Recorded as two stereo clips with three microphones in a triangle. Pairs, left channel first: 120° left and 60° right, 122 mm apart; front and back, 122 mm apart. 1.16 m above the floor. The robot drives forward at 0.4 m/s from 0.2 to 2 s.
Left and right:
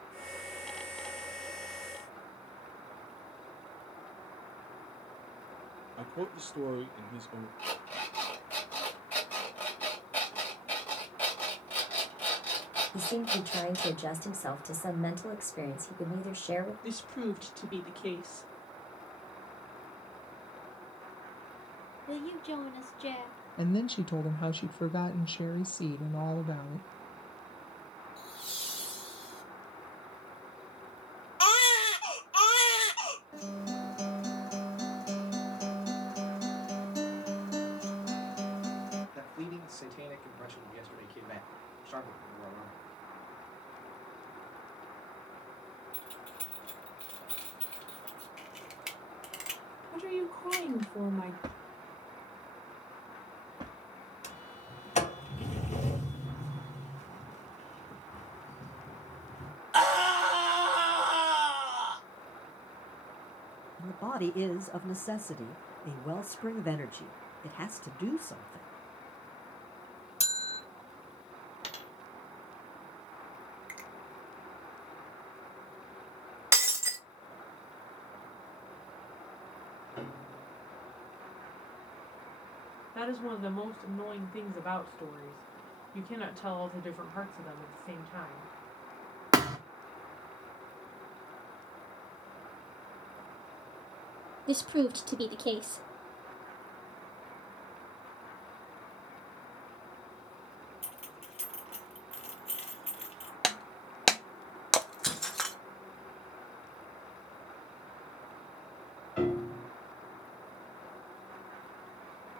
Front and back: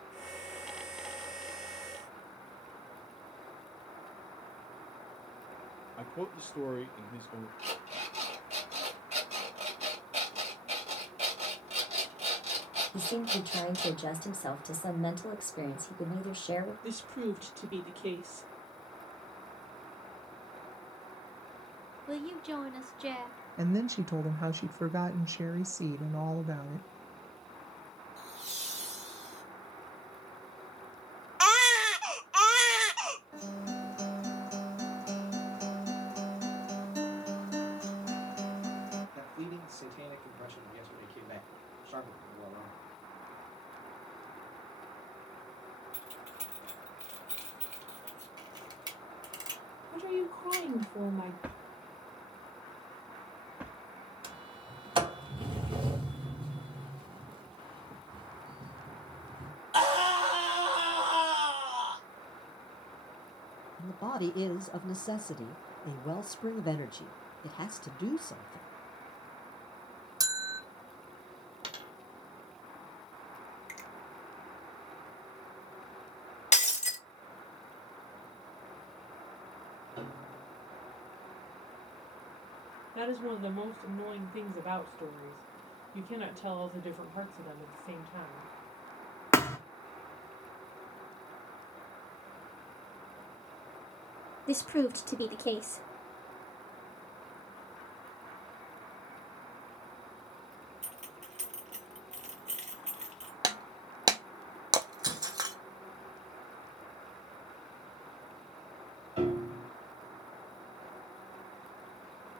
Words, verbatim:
I quote the story in his own quote. He seemed to be trying to adjust himself to some mental experience he could neither share with... This proved to be the case. Will you join us, Jack? And then she told him how she'd forgotten Sherry's seed and all about it. That fleeting satanic impression of yesterday came back, sharper than well known. What are you crying for, my... The body is, of necessity, a wellspring of energy. It has to do something. That is one of the most annoying things about stories. You cannot tell all the different parts of them at the same time. This proved to be the case.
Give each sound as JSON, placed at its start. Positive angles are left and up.
{"t": 6.0, "sound": "a man speaking", "azimuth_deg": -75, "distance_m": 0.5}
{"t": 7.6, "sound": "an alarm clock", "azimuth_deg": -165, "distance_m": 2.0}
{"t": 12.9, "sound": "a woman speaking", "azimuth_deg": 50, "distance_m": 1.4}
{"t": 16.8, "sound": "a woman speaking", "azimuth_deg": -155, "distance_m": 2.0}
{"t": 22.1, "sound": "a woman speaking", "azimuth_deg": 95, "distance_m": 0.8}
{"t": 23.6, "sound": "a woman speaking", "azimuth_deg": 125, "distance_m": 0.5}
{"t": 28.2, "sound": "laughter", "azimuth_deg": 160, "distance_m": 1.4}
{"t": 31.4, "sound": "a baby crying", "azimuth_deg": 95, "distance_m": 0.6}
{"t": 33.3, "sound": "a guitar", "azimuth_deg": -120, "distance_m": 1.5}
{"t": 39.1, "sound": "a man speaking", "azimuth_deg": -155, "distance_m": 2.0}
{"t": 45.9, "sound": "keys jangling", "azimuth_deg": -160, "distance_m": 2.5}
{"t": 48.4, "sound": "a camera shutter", "azimuth_deg": -145, "distance_m": 0.9}
{"t": 49.9, "sound": "a woman speaking", "azimuth_deg": -145, "distance_m": 2.0}
{"t": 51.4, "sound": "a drawer", "azimuth_deg": -105, "distance_m": 0.7}
{"t": 54.2, "sound": "a sliding door", "azimuth_deg": 135, "distance_m": 0.9}
{"t": 59.7, "sound": "a scream", "azimuth_deg": -145, "distance_m": 2.5}
{"t": 63.8, "sound": "a man speaking", "azimuth_deg": 50, "distance_m": 0.7}
{"t": 70.2, "sound": "a bell", "azimuth_deg": 125, "distance_m": 0.6}
{"t": 71.6, "sound": "a dropped coin", "azimuth_deg": 145, "distance_m": 1.1}
{"t": 73.7, "sound": "a finger snap", "azimuth_deg": 15, "distance_m": 1.2}
{"t": 76.5, "sound": "breaking glass", "azimuth_deg": 5, "distance_m": 0.9}
{"t": 80.0, "sound": "a piano", "azimuth_deg": -135, "distance_m": 2.0}
{"t": 83.0, "sound": "a woman speaking", "azimuth_deg": -160, "distance_m": 1.9}
{"t": 89.3, "sound": "a thud", "azimuth_deg": -45, "distance_m": 0.7}
{"t": 94.5, "sound": "a woman speaking", "azimuth_deg": -55, "distance_m": 0.6}
{"t": 100.8, "sound": "keys jangling", "azimuth_deg": 155, "distance_m": 0.9}
{"t": 103.4, "sound": "breaking glass", "azimuth_deg": -155, "distance_m": 0.6}
{"t": 109.2, "sound": "a piano", "azimuth_deg": -160, "distance_m": 2.0}